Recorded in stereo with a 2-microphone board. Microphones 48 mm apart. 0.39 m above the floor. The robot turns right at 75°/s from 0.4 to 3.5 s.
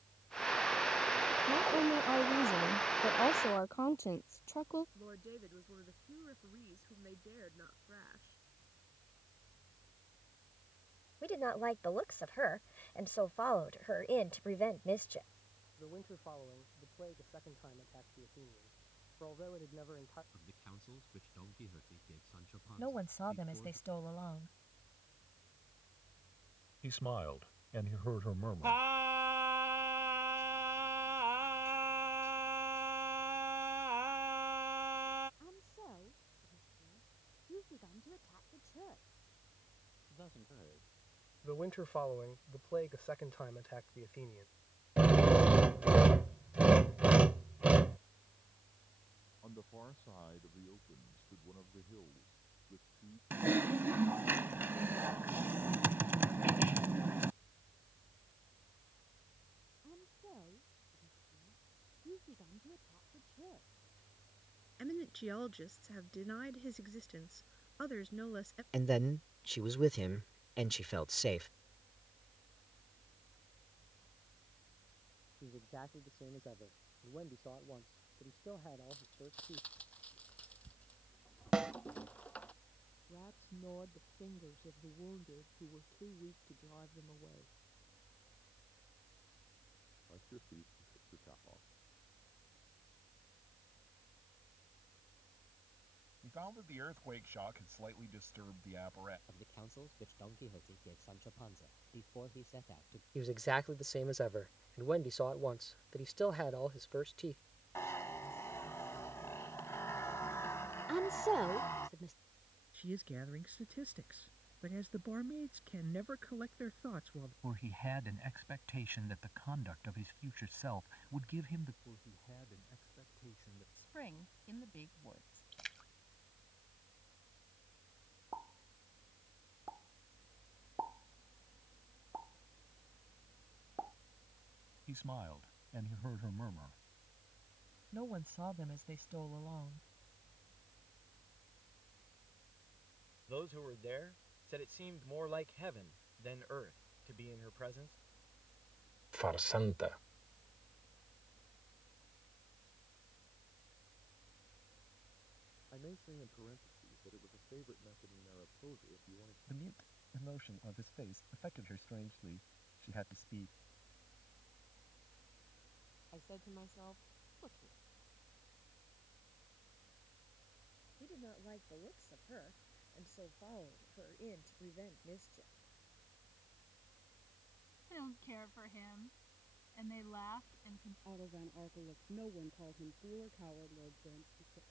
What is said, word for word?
Not only our reason, but also our conscience, truckle. Lord David was one of the few referees whom they dared not thrash. We did not like the looks of her, and so followed her in to prevent mischief. The winter following, the plague a second time attacked the Athenians, for although it had never entirely... Of the counsels which Don Quixote gave Sancho Panza... No one saw them as they stole along. He smiled, and he heard her murmur. And so, whisper, you've begun to attack the church. Thus encouraged. The winter following, the plague a second time attacked the Athenians. On the far side of the open stood one of the hills, with two... And so, whisper, you've begun to attack the church. Eminent geologists have denied his existence, others no less... And then she was with him, and she felt safe. He was exactly the same as ever, and Wendy saw at once that he still had all his first teeth. Rats gnawed the fingers of the wounded who were too weak to drive them away. Wipe your feet and take your cap off. He found that the earthquake shock had slightly disturbed the apparatus. Of the counsels which Don Quixote gave Sancho Panza before he set out to... He was exactly the same as ever, and Wendy saw at once that he still had all his first teeth. And so, said Mister She is gathering statistics, but as the barmaids can never collect their thoughts while... For he had an expectation that the conduct of his future self would give him the... For he had an expectation that... Spring in the big woods. He smiled, and he heard her murmur. No one saw them as they stole along. Those who were there said it seemed more like heaven than earth to be in her presence. Farsanta. I may say in parentheses that it was a favorite method in Mariposa if you wanted to... The mute emotion of his face affected her strangely. She had to speak. I said to myself, look here. We did not like the looks of her, and so followed her in to prevent mischief. I don't care for him. And they laughed and... Otto von Arkel looked. No one called him fool or coward, Lord Brent.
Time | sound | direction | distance
1.5 | a woman speaking | 70° right | ?
5.0 | a woman speaking | 75° right (ahead or behind) | ?
11.2 | a woman speaking | 40° left (ahead or behind) | ?
15.8 | a man speaking | 50° left (ahead or behind) | ?
20.3 | a man speaking | 25° left (ahead or behind) | ?
22.8 | a woman speaking | 50° left (ahead or behind) | ?
26.8 | a man speaking | 50° left (ahead or behind) | ?
28.6 | singing | 75° right (ahead or behind) | ?
35.4 | a woman speaking | 85° left | ?
40.1 | a man speaking | 45° left (ahead or behind) | ?
41.4 | a man speaking | 25° left (ahead or behind) | ?
45.0 | a drill | 30° right (ahead or behind) | ?
49.4 | a man speaking | 35° left (ahead or behind) | ?
53.3 | typing on a keyboard | 50° right (ahead or behind) | ?
59.8 | a woman speaking | centre (ahead or behind) | ?
64.8 | a woman speaking | 5° left (ahead or behind) | ?
68.7 | a man speaking | 5° left (ahead or behind) | ?
75.4 | a man speaking | 20° left (ahead or behind) | ?
78.9 | keys jangling | 30° left (ahead or behind) | ?
81.5 | a snare drum | 15° right (ahead or behind) | ?
83.1 | a woman speaking | 50° left (ahead or behind) | ?
90.1 | a man speaking | 45° left (ahead or behind) | ?
96.2 | a man speaking | 60° right (ahead or behind) | ?
99.3 | a man speaking | 80° left | ?
103.2 | a man speaking | 5° left (ahead or behind) | ?
107.8 | a zipper | 75° left (ahead or behind) | ?
110.9 | a woman speaking | centre (ahead or behind) | ?
112.7 | a man speaking | 35° right (ahead or behind) | ?
117.4 | a man speaking | 50° right (ahead or behind) | ?
121.8 | a man speaking | 80° left | ?
123.8 | a woman speaking | 40° left (ahead or behind) | ?
125.5 | a splash | 15° left (ahead or behind) | ?
128.3 | a pop | 50° right (ahead or behind) | ?
134.9 | a man speaking | 55° right (ahead or behind) | ?
137.9 | a woman speaking | 40° right (ahead or behind) | ?
143.3 | a man speaking | 45° right (ahead or behind) | ?
149.1 | a man speaking | 25° right (ahead or behind) | ?
155.7 | a man speaking | 75° left (ahead or behind) | ?
159.5 | a man speaking | 50° left (ahead or behind) | ?
166.1 | a woman speaking | 65° left (ahead or behind) | ?
171.0 | a woman speaking | 70° left (ahead or behind) | ?
177.9 | a woman speaking | 75° left (ahead or behind) | ?
181.1 | a woman speaking | 30° right (ahead or behind) | ?